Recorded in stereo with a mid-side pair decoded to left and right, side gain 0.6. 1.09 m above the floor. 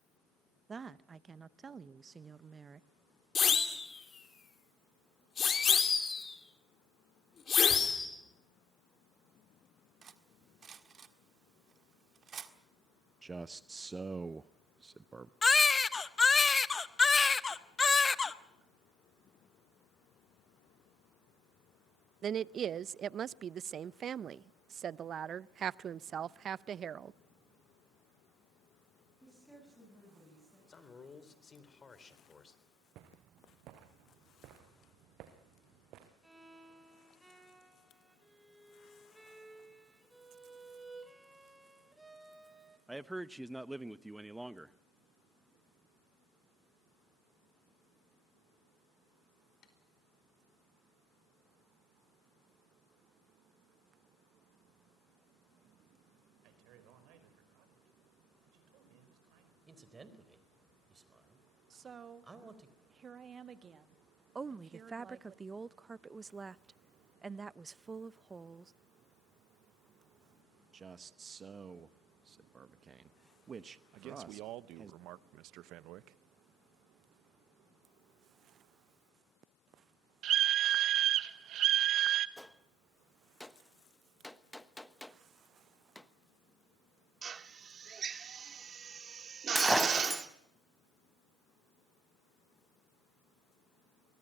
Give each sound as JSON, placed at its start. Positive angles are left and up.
{"t": 0.7, "sound": "a woman speaking", "azimuth_deg": -30, "distance_m": 0.9}
{"t": 3.4, "sound": "a siren", "azimuth_deg": 35, "distance_m": 3.5}
{"t": 10.0, "sound": "cutlery clinking", "azimuth_deg": -40, "distance_m": 1.7}
{"t": 13.2, "sound": "a man speaking", "azimuth_deg": -20, "distance_m": 0.6}
{"t": 15.4, "sound": "a baby crying", "azimuth_deg": 20, "distance_m": 0.7}
{"t": 22.2, "sound": "a woman speaking", "azimuth_deg": -45, "distance_m": 0.5}
{"t": 29.2, "sound": "a woman speaking", "azimuth_deg": 0, "distance_m": 9.0}
{"t": 30.7, "sound": "a man speaking", "azimuth_deg": 25, "distance_m": 3.5}
{"t": 33.0, "sound": "footsteps", "azimuth_deg": -65, "distance_m": 4.0}
{"t": 36.2, "sound": "a violin", "azimuth_deg": -15, "distance_m": 4.0}
{"t": 42.9, "sound": "a man speaking", "azimuth_deg": -10, "distance_m": 1.0}
{"t": 49.6, "sound": "tapping", "azimuth_deg": 50, "distance_m": 5.0}
{"t": 56.4, "sound": "a man speaking", "azimuth_deg": -70, "distance_m": 5.0}
{"t": 59.7, "sound": "a man speaking", "azimuth_deg": -25, "distance_m": 4.0}
{"t": 61.7, "sound": "a woman speaking", "azimuth_deg": -40, "distance_m": 1.7}
{"t": 64.3, "sound": "a woman speaking", "azimuth_deg": -25, "distance_m": 0.6}
{"t": 70.7, "sound": "a man speaking", "azimuth_deg": -35, "distance_m": 1.0}
{"t": 73.9, "sound": "a man speaking", "azimuth_deg": -65, "distance_m": 0.8}
{"t": 80.2, "sound": "a scream", "azimuth_deg": -55, "distance_m": 1.3}
{"t": 82.4, "sound": "a gunshot", "azimuth_deg": 5, "distance_m": 1.3}
{"t": 87.2, "sound": "a drill", "azimuth_deg": -40, "distance_m": 1.3}
{"t": 89.5, "sound": "breaking glass", "azimuth_deg": -5, "distance_m": 2.5}